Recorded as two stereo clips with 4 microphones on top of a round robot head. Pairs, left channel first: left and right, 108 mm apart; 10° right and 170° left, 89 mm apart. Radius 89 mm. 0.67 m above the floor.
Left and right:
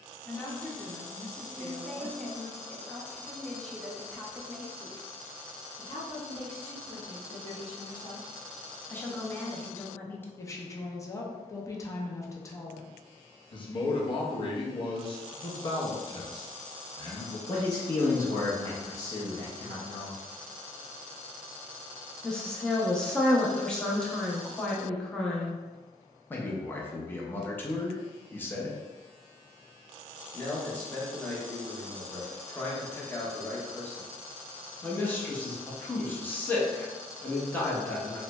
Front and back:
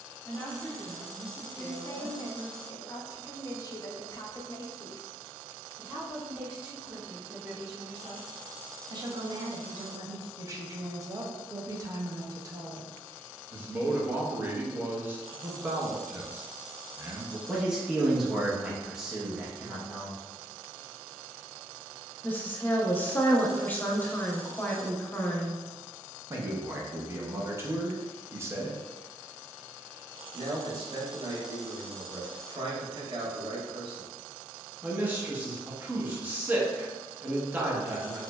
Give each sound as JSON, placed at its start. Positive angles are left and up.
{"t": 0.2, "sound": "a woman speaking", "azimuth_deg": 35, "distance_m": 1.2}
{"t": 1.6, "sound": "a woman speaking", "azimuth_deg": 0, "distance_m": 0.6}
{"t": 5.8, "sound": "a woman speaking", "azimuth_deg": 105, "distance_m": 1.2}
{"t": 8.9, "sound": "a woman speaking", "azimuth_deg": 160, "distance_m": 0.8}
{"t": 10.4, "sound": "a woman speaking", "azimuth_deg": 140, "distance_m": 0.7}
{"t": 13.5, "sound": "a man speaking", "azimuth_deg": 110, "distance_m": 0.8}
{"t": 17.5, "sound": "a man speaking", "azimuth_deg": 100, "distance_m": 0.8}
{"t": 22.2, "sound": "a woman speaking", "azimuth_deg": 15, "distance_m": 0.6}
{"t": 26.3, "sound": "a man speaking", "azimuth_deg": 145, "distance_m": 0.7}
{"t": 30.3, "sound": "a man speaking", "azimuth_deg": 165, "distance_m": 1.3}
{"t": 34.8, "sound": "a man speaking", "azimuth_deg": 135, "distance_m": 0.9}